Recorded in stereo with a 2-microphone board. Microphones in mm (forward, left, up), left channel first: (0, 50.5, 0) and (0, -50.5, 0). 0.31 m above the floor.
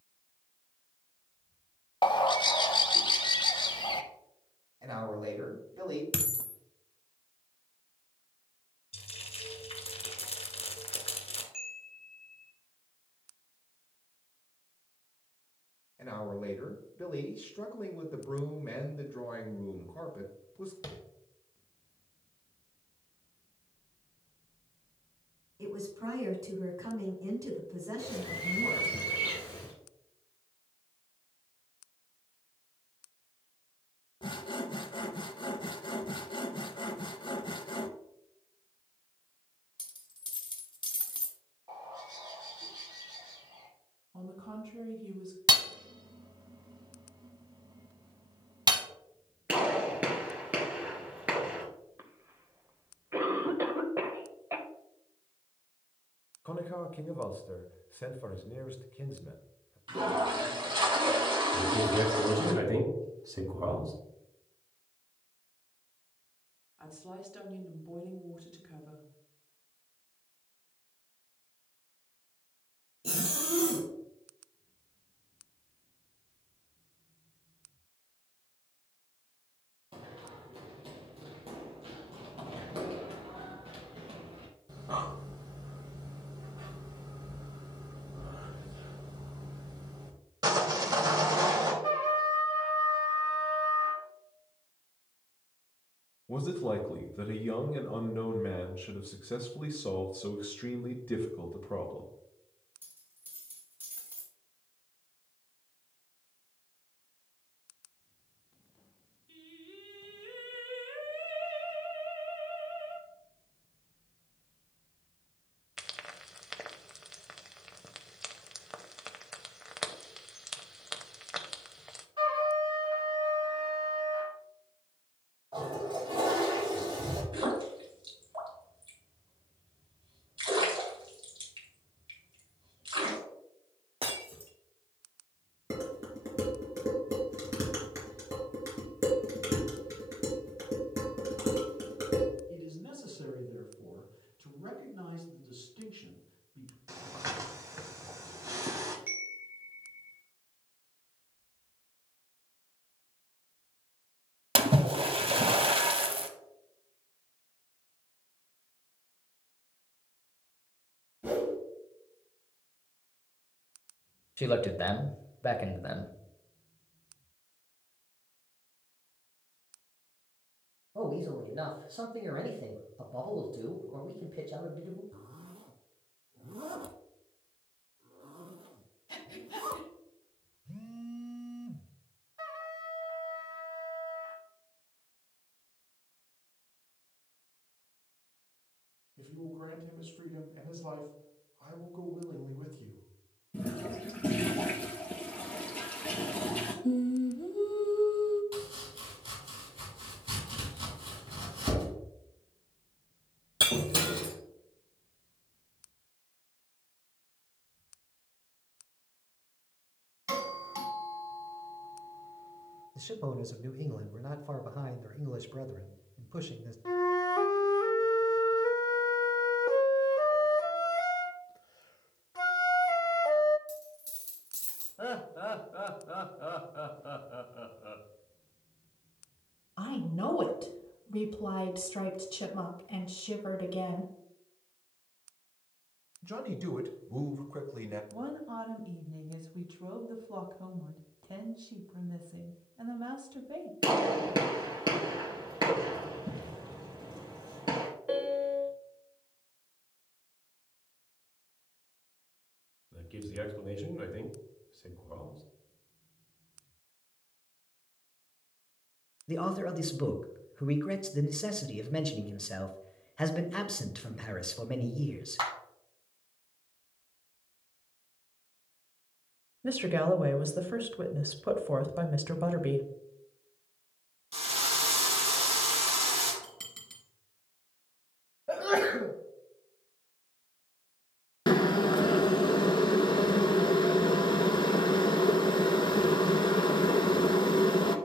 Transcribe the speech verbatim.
An hour later, Billy... An hour later, Billy, struggling with the broom and the drawing room carpet, was... It was prior to her coming into the possession of Mort. On the contrary, he was... Connachar, King of Ulster, sent for his nearest kinsman. Add sliced onion and boiling water to cover. Was it likely that a young and unknown man should have successfully solved so extremely difficult a problem? Recognize the distinction between She looked at them, beckoned to them. Oh, easily enough. Something or anything. A bubble will do, or we can pitch out a bit of a... If you will grant him his freedom and his life, I will go willingly with you. The ship owners of New England were not far behind their English brethren in pushing this. I know it, replied Striped Chipmunk and shivered again. Johnny Dewett moved quickly now. One autumn evening, as we drove the flock homeward, ten sheep were missing, and the master bait. That gives the explanation, I think, said Quarles. The author of this book, who regrets the necessity of mentioning himself, has been absent from Paris for many years. Mister Galloway was the first witness put forth by Mister Butterby.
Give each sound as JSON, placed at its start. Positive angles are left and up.
{"t": 2.0, "sound": "a bird", "side_deg": 50, "distance_m": 0.7}
{"t": 4.8, "sound": "a man speaking", "side_deg": -45, "distance_m": 3.0}
{"t": 6.1, "sound": "a dropped coin", "side_deg": 60, "distance_m": 0.7}
{"t": 8.9, "sound": "frying", "side_deg": 75, "distance_m": 1.1}
{"t": 11.5, "sound": "a chime", "side_deg": -5, "distance_m": 1.8}
{"t": 16.0, "sound": "a man speaking", "side_deg": 20, "distance_m": 1.2}
{"t": 20.8, "sound": "tapping", "side_deg": 40, "distance_m": 1.3}
{"t": 25.6, "sound": "a woman speaking", "side_deg": -35, "distance_m": 4.0}
{"t": 28.0, "sound": "a bird", "side_deg": 45, "distance_m": 2.0}
{"t": 34.2, "sound": "sawing", "side_deg": 50, "distance_m": 0.7}
{"t": 39.8, "sound": "a dropped coin", "side_deg": 45, "distance_m": 1.2}
{"t": 41.7, "sound": "a bird", "side_deg": -40, "distance_m": 4.5}
{"t": 44.1, "sound": "a woman speaking", "side_deg": -45, "distance_m": 2.5}
{"t": 45.5, "sound": "hammering", "side_deg": -45, "distance_m": 0.9}
{"t": 49.5, "sound": "a gunshot", "side_deg": -15, "distance_m": 3.0}
{"t": 52.0, "sound": "a cough", "side_deg": -25, "distance_m": 1.2}
{"t": 56.5, "sound": "a man speaking", "side_deg": 20, "distance_m": 0.9}
{"t": 59.9, "sound": "a toilet flushing", "side_deg": -50, "distance_m": 1.7}
{"t": 61.5, "sound": "a man speaking", "side_deg": -35, "distance_m": 2.5}
{"t": 66.8, "sound": "a woman speaking", "side_deg": -5, "distance_m": 3.0}
{"t": 73.0, "sound": "a zipper", "side_deg": -85, "distance_m": 4.0}
{"t": 79.9, "sound": "running footsteps", "side_deg": -55, "distance_m": 2.5}
{"t": 84.7, "sound": "breathing", "side_deg": -40, "distance_m": 1.5}
{"t": 90.4, "sound": "sawing", "side_deg": -40, "distance_m": 1.8}
{"t": 91.8, "sound": "a trumpet", "side_deg": -50, "distance_m": 4.0}
{"t": 96.3, "sound": "a man speaking", "side_deg": 20, "distance_m": 1.1}
{"t": 102.8, "sound": "a dropped coin", "side_deg": -20, "distance_m": 4.5}
{"t": 109.3, "sound": "singing", "side_deg": -55, "distance_m": 2.5}
{"t": 115.8, "sound": "frying", "side_deg": -5, "distance_m": 0.7}
{"t": 122.2, "sound": "a trumpet", "side_deg": -55, "distance_m": 4.0}
{"t": 125.5, "sound": "a toilet flushing", "side_deg": -55, "distance_m": 3.0}
{"t": 127.3, "sound": "a splash", "side_deg": -60, "distance_m": 4.0}
{"t": 134.0, "sound": "breaking glass", "side_deg": -65, "distance_m": 2.0}
{"t": 135.7, "sound": "dishes clattering", "side_deg": -30, "distance_m": 3.0}
{"t": 142.5, "sound": "a man speaking", "side_deg": -65, "distance_m": 4.0}
{"t": 146.9, "sound": "breathing", "side_deg": -30, "distance_m": 1.4}
{"t": 149.1, "sound": "a chime", "side_deg": -20, "distance_m": 2.0}
{"t": 154.6, "sound": "a splash", "side_deg": -65, "distance_m": 0.8}
{"t": 161.2, "sound": "a whoosh", "side_deg": -15, "distance_m": 1.6}
{"t": 164.4, "sound": "a man speaking", "side_deg": 25, "distance_m": 1.0}
{"t": 170.9, "sound": "a man speaking", "side_deg": -50, "distance_m": 1.4}
{"t": 175.1, "sound": "a zipper", "side_deg": -60, "distance_m": 0.8}
{"t": 179.1, "sound": "breathing", "side_deg": 45, "distance_m": 1.6}
{"t": 180.7, "sound": "a phone buzzing", "side_deg": -5, "distance_m": 1.1}
{"t": 182.4, "sound": "a trumpet", "side_deg": -40, "distance_m": 0.9}
{"t": 189.2, "sound": "a man speaking", "side_deg": -60, "distance_m": 2.5}
{"t": 193.5, "sound": "a toilet flushing", "side_deg": 15, "distance_m": 1.9}
{"t": 196.8, "sound": "singing", "side_deg": 50, "distance_m": 0.9}
{"t": 198.5, "sound": "chopping", "side_deg": -65, "distance_m": 2.5}
{"t": 203.6, "sound": "breaking glass", "side_deg": -45, "distance_m": 2.5}
{"t": 210.3, "sound": "a doorbell", "side_deg": -35, "distance_m": 2.5}
{"t": 212.9, "sound": "a man speaking", "side_deg": -30, "distance_m": 1.0}
{"t": 216.8, "sound": "a flute", "side_deg": 40, "distance_m": 0.5}
{"t": 223.7, "sound": "a dropped coin", "side_deg": -40, "distance_m": 2.5}
{"t": 225.0, "sound": "laughter", "side_deg": 20, "distance_m": 1.3}
{"t": 229.8, "sound": "a woman speaking", "side_deg": 55, "distance_m": 1.6}
{"t": 236.2, "sound": "a man speaking", "side_deg": -25, "distance_m": 1.3}
{"t": 238.1, "sound": "a woman speaking", "side_deg": -45, "distance_m": 1.5}
{"t": 243.8, "sound": "a gunshot", "side_deg": -45, "distance_m": 3.0}
{"t": 248.1, "sound": "a piano", "side_deg": -15, "distance_m": 1.6}
{"t": 252.9, "sound": "a man speaking", "side_deg": -5, "distance_m": 1.4}
{"t": 259.3, "sound": "a man speaking", "side_deg": 10, "distance_m": 0.9}
{"t": 265.4, "sound": "a clap", "side_deg": -50, "distance_m": 1.9}
{"t": 269.6, "sound": "a woman speaking", "side_deg": -20, "distance_m": 0.9}
{"t": 274.3, "sound": "a drill", "side_deg": -80, "distance_m": 2.0}
{"t": 276.4, "sound": "dishes clattering", "side_deg": 5, "distance_m": 3.0}
{"t": 278.5, "sound": "a sneeze", "side_deg": -15, "distance_m": 1.6}
{"t": 281.5, "sound": "boiling", "side_deg": 50, "distance_m": 0.7}